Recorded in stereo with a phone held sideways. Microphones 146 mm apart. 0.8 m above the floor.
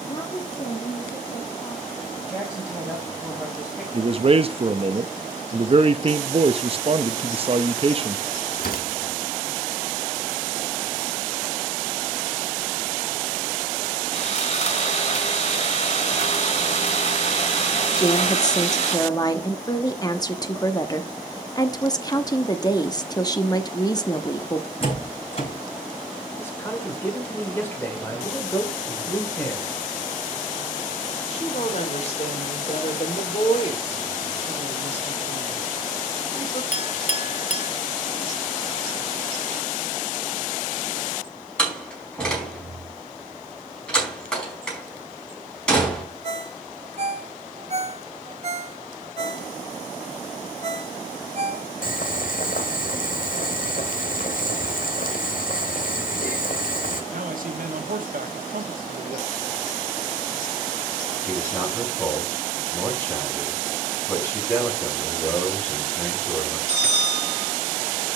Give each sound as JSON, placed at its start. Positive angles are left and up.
{"t": 0.1, "sound": "a woman speaking", "side_deg": 35, "distance_m": 1.9}
{"t": 2.2, "sound": "a woman speaking", "side_deg": 0, "distance_m": 6.0}
{"t": 3.9, "sound": "a man speaking", "side_deg": -40, "distance_m": 0.7}
{"t": 8.6, "sound": "tearing paper", "side_deg": 80, "distance_m": 1.2}
{"t": 14.1, "sound": "sawing", "side_deg": 50, "distance_m": 1.5}
{"t": 18.0, "sound": "a woman speaking", "side_deg": 25, "distance_m": 1.0}
{"t": 24.8, "sound": "a door slam", "side_deg": 40, "distance_m": 4.0}
{"t": 26.4, "sound": "a man speaking", "side_deg": 15, "distance_m": 3.0}
{"t": 31.3, "sound": "a woman speaking", "side_deg": 45, "distance_m": 2.0}
{"t": 36.7, "sound": "a clink", "side_deg": 50, "distance_m": 1.0}
{"t": 41.6, "sound": "a door slam", "side_deg": 5, "distance_m": 4.5}
{"t": 46.2, "sound": "a ringtone", "side_deg": -45, "distance_m": 0.9}
{"t": 51.8, "sound": "boiling", "side_deg": 65, "distance_m": 1.2}
{"t": 57.1, "sound": "a man speaking", "side_deg": -70, "distance_m": 1.2}
{"t": 61.2, "sound": "a man speaking", "side_deg": 10, "distance_m": 4.0}
{"t": 66.7, "sound": "a bell", "side_deg": 5, "distance_m": 6.5}